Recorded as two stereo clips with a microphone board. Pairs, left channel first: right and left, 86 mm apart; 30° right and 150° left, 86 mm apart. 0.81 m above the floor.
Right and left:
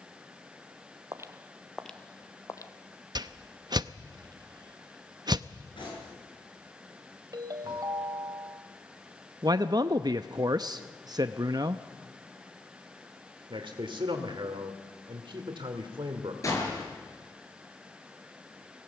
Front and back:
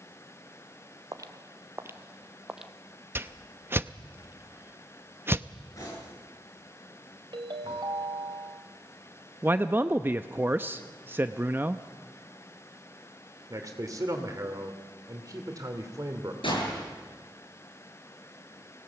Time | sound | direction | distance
1.1 | footsteps | 125° left | 1.1 m
3.1 | a whoosh | 95° left | 0.6 m
5.8 | cutlery clinking | 75° right | 8.5 m
7.3 | a ringtone | 130° left | 2.5 m
9.4 | a man speaking | 95° left | 0.6 m
13.5 | a man speaking | 105° left | 2 m
16.4 | a gunshot | 40° right | 7.5 m